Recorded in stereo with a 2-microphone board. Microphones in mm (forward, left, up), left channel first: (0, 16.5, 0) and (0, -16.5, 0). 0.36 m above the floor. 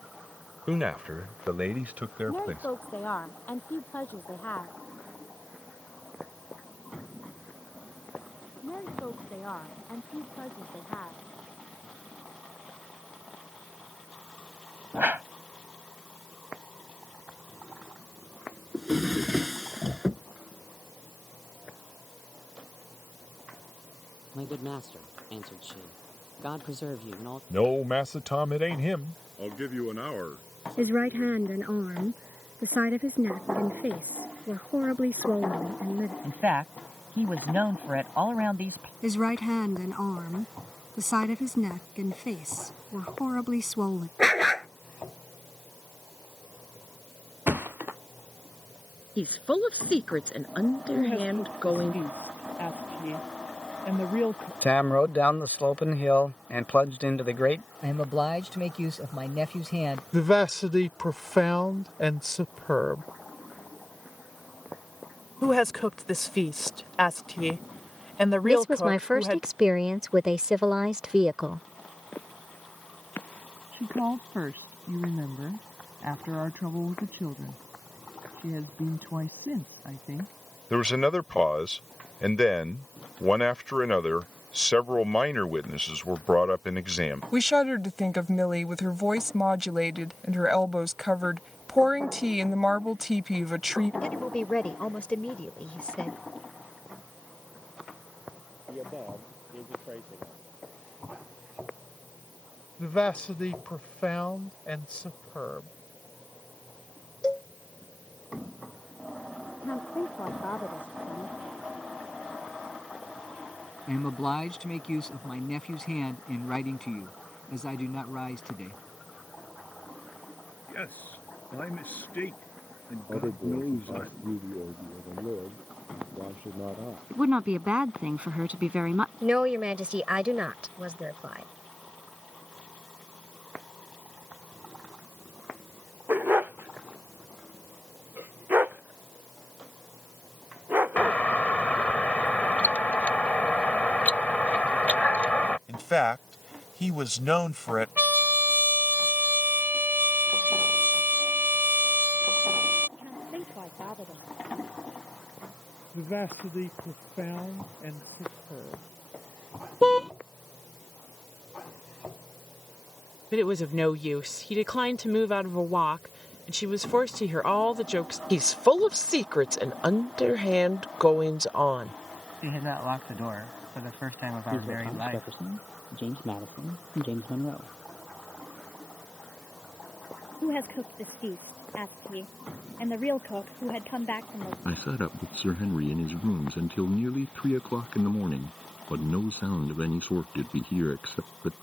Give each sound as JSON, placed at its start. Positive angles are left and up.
{"t": 0.7, "sound": "a man speaking", "side_deg": -25}
{"t": 2.3, "sound": "a woman speaking", "side_deg": 70}
{"t": 8.6, "sound": "a woman speaking", "side_deg": 50}
{"t": 14.9, "sound": "a whoosh", "side_deg": -60}
{"t": 18.7, "sound": "a drawer", "side_deg": 0}
{"t": 24.3, "sound": "a man speaking", "side_deg": 20}
{"t": 27.5, "sound": "a man speaking", "side_deg": 15}
{"t": 29.4, "sound": "a man speaking", "side_deg": -10}
{"t": 30.8, "sound": "a woman speaking", "side_deg": -50}
{"t": 36.2, "sound": "a man speaking", "side_deg": -50}
{"t": 39.0, "sound": "a woman speaking", "side_deg": -10}
{"t": 44.2, "sound": "a dog barking", "side_deg": -5}
{"t": 47.5, "sound": "a thud", "side_deg": -80}
{"t": 49.2, "sound": "a woman speaking", "side_deg": 35}
{"t": 50.9, "sound": "a woman speaking", "side_deg": 50}
{"t": 54.6, "sound": "a man speaking", "side_deg": 45}
{"t": 57.8, "sound": "a man speaking", "side_deg": -5}
{"t": 60.1, "sound": "a man speaking", "side_deg": 10}
{"t": 65.4, "sound": "a woman speaking", "side_deg": 10}
{"t": 68.4, "sound": "a woman speaking", "side_deg": -20}
{"t": 72.1, "sound": "footsteps", "side_deg": 80}
{"t": 73.7, "sound": "a woman speaking", "side_deg": -55}
{"t": 80.7, "sound": "a man speaking", "side_deg": 25}
{"t": 87.3, "sound": "a woman speaking", "side_deg": -10}
{"t": 94.0, "sound": "a woman speaking", "side_deg": 35}
{"t": 98.7, "sound": "a man speaking", "side_deg": -40}
{"t": 102.8, "sound": "a man speaking", "side_deg": 35}
{"t": 107.2, "sound": "a cowbell", "side_deg": 20}
{"t": 109.6, "sound": "a woman speaking", "side_deg": 65}
{"t": 113.9, "sound": "a man speaking", "side_deg": 20}
{"t": 120.7, "sound": "a man speaking", "side_deg": 60}
{"t": 123.1, "sound": "a man speaking", "side_deg": -55}
{"t": 127.1, "sound": "a woman speaking", "side_deg": -40}
{"t": 129.2, "sound": "a woman speaking", "side_deg": -35}
{"t": 136.1, "sound": "a dog barking", "side_deg": -75}
{"t": 141.0, "sound": "a doorbell", "side_deg": 45}
{"t": 145.7, "sound": "a man speaking", "side_deg": 0}
{"t": 148.0, "sound": "a trumpet", "side_deg": -70}
{"t": 153.0, "sound": "a woman speaking", "side_deg": -55}
{"t": 155.9, "sound": "a man speaking", "side_deg": 75}
{"t": 159.8, "sound": "a car horn", "side_deg": 0}
{"t": 163.3, "sound": "a woman speaking", "side_deg": 20}
{"t": 168.3, "sound": "a woman speaking", "side_deg": -25}
{"t": 172.4, "sound": "a man speaking", "side_deg": -55}
{"t": 174.5, "sound": "a man speaking", "side_deg": 45}
{"t": 180.4, "sound": "a woman speaking", "side_deg": 60}
{"t": 184.7, "sound": "a man speaking", "side_deg": 40}